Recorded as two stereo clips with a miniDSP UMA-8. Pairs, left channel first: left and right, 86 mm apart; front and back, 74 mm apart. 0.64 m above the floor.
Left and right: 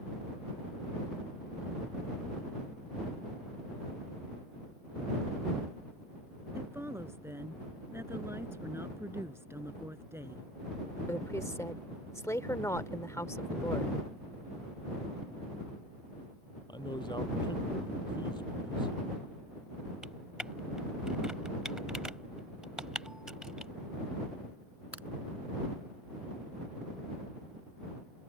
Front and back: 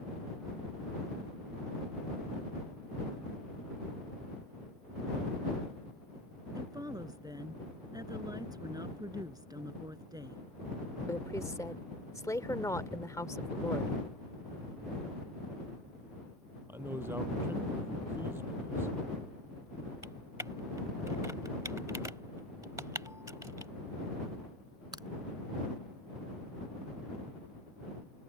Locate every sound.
6.5 s a woman speaking: 150° right
11.1 s a woman speaking: 40° left
16.7 s a man speaking: 120° left
20.0 s typing on a keyboard: 170° right
24.9 s a crack: 160° right